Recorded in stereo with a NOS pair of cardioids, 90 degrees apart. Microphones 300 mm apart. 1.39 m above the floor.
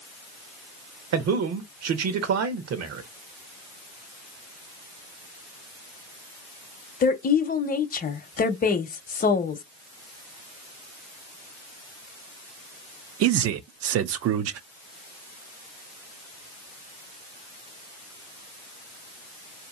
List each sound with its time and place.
1.1 s a man speaking: 65° right, 1.0 m
7.0 s a woman speaking: 30° left, 0.7 m
13.2 s a man speaking: 65° right, 0.5 m